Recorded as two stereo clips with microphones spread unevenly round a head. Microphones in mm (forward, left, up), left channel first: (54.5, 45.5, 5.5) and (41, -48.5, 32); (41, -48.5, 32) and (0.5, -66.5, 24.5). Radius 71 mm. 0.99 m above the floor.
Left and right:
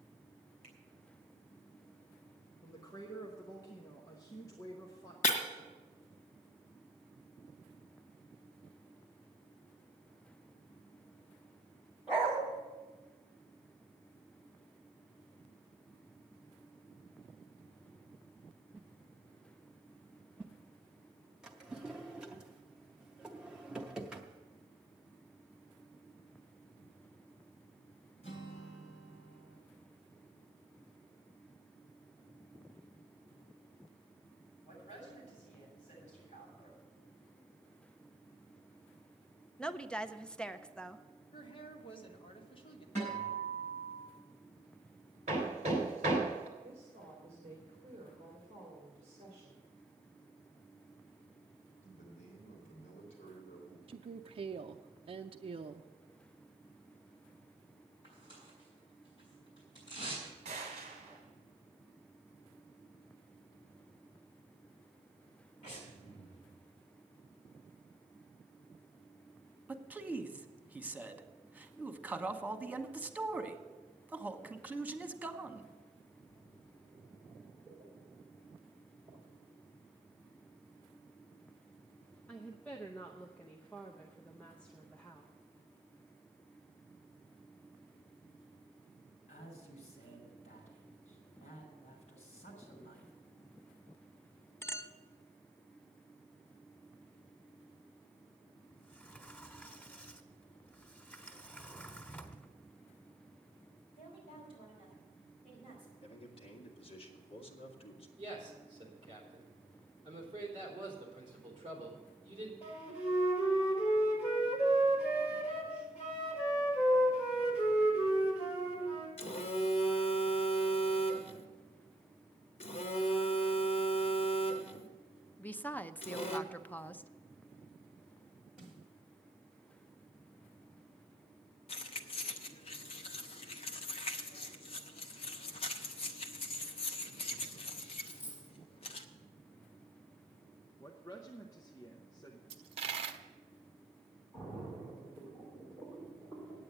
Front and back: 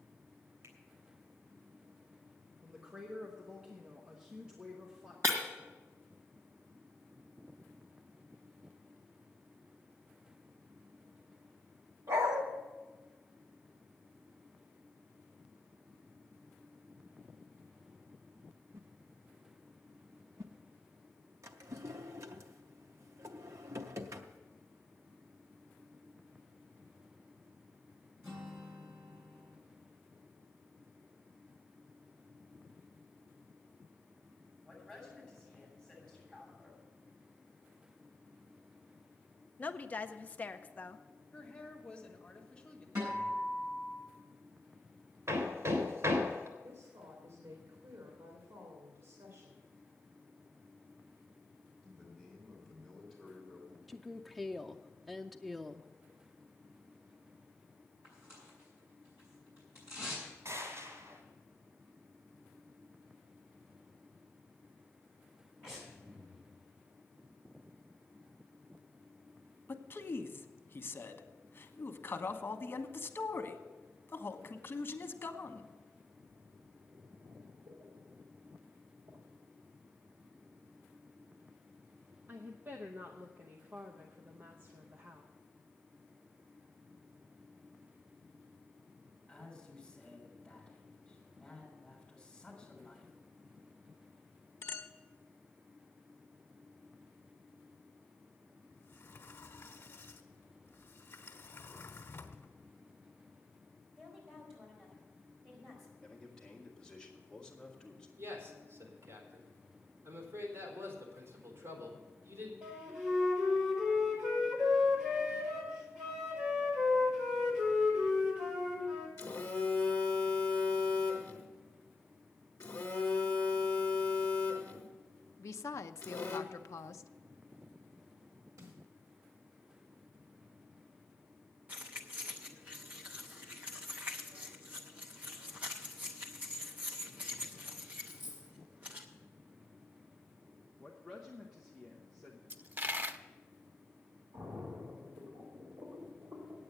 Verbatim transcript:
From the crater of the volcano, a huge wave of fire Nobody dies of hysterics, though. Her hair was an artificial unicorn. This thought is made clear by the following discussion. The name of the military rebel. She grew pale and ill. But please, he said, you have cut off all the end of the story. The whole conclusion is gone. I had better not look any farther for the master of the house. As you say at that age, and after such a life. Yes, said the captain. I'm afraid that was the principal trouble. You didn't... Besides, the old doctor paused. Regiment is he in? Said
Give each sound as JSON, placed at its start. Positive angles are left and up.
{"t": 0.6, "sound": "a finger snap", "azimuth_deg": -150, "distance_m": 3.0}
{"t": 2.6, "sound": "a woman speaking", "azimuth_deg": 135, "distance_m": 1.2}
{"t": 5.2, "sound": "breaking glass", "azimuth_deg": 130, "distance_m": 1.6}
{"t": 12.1, "sound": "a dog barking", "azimuth_deg": -175, "distance_m": 1.9}
{"t": 18.7, "sound": "a whoosh", "azimuth_deg": 180, "distance_m": 0.6}
{"t": 21.4, "sound": "a drawer", "azimuth_deg": -165, "distance_m": 0.6}
{"t": 28.2, "sound": "a guitar", "azimuth_deg": 135, "distance_m": 2.5}
{"t": 34.6, "sound": "a woman speaking", "azimuth_deg": 120, "distance_m": 7.5}
{"t": 39.6, "sound": "a woman speaking", "azimuth_deg": 55, "distance_m": 0.6}
{"t": 41.3, "sound": "a woman speaking", "azimuth_deg": 100, "distance_m": 1.7}
{"t": 43.0, "sound": "a guitar", "azimuth_deg": 160, "distance_m": 7.5}
{"t": 45.3, "sound": "hammering", "azimuth_deg": -150, "distance_m": 2.5}
{"t": 46.6, "sound": "a woman speaking", "azimuth_deg": -150, "distance_m": 2.0}
{"t": 51.8, "sound": "a man speaking", "azimuth_deg": 120, "distance_m": 3.5}
{"t": 53.9, "sound": "a woman speaking", "azimuth_deg": -80, "distance_m": 0.5}
{"t": 58.0, "sound": "tearing paper", "azimuth_deg": 145, "distance_m": 5.5}
{"t": 60.5, "sound": "a gunshot", "azimuth_deg": -140, "distance_m": 2.5}
{"t": 65.6, "sound": "breathing", "azimuth_deg": 135, "distance_m": 5.0}
{"t": 69.7, "sound": "a man speaking", "azimuth_deg": -15, "distance_m": 1.2}
{"t": 76.0, "sound": "a splash", "azimuth_deg": -170, "distance_m": 2.0}
{"t": 82.3, "sound": "a woman speaking", "azimuth_deg": 155, "distance_m": 0.6}
{"t": 89.3, "sound": "a man speaking", "azimuth_deg": 105, "distance_m": 3.5}
{"t": 94.6, "sound": "a clink", "azimuth_deg": 15, "distance_m": 1.1}
{"t": 98.7, "sound": "a sliding door", "azimuth_deg": 0, "distance_m": 1.3}
{"t": 103.9, "sound": "a woman speaking", "azimuth_deg": 135, "distance_m": 5.5}
{"t": 106.0, "sound": "a man speaking", "azimuth_deg": 105, "distance_m": 1.9}
{"t": 108.2, "sound": "a man speaking", "azimuth_deg": -160, "distance_m": 3.5}
{"t": 112.6, "sound": "a flute", "azimuth_deg": 140, "distance_m": 2.5}
{"t": 119.2, "sound": "a phone buzzing", "azimuth_deg": 60, "distance_m": 1.3}
{"t": 125.4, "sound": "a woman speaking", "azimuth_deg": 20, "distance_m": 0.6}
{"t": 128.6, "sound": "a snare drum", "azimuth_deg": -175, "distance_m": 2.0}
{"t": 131.7, "sound": "keys jangling", "azimuth_deg": 130, "distance_m": 0.6}
{"t": 138.1, "sound": "a dropped coin", "azimuth_deg": 140, "distance_m": 5.0}
{"t": 140.8, "sound": "a woman speaking", "azimuth_deg": 120, "distance_m": 0.9}
{"t": 142.5, "sound": "a dropped coin", "azimuth_deg": -110, "distance_m": 0.8}
{"t": 144.3, "sound": "a splash", "azimuth_deg": 165, "distance_m": 3.0}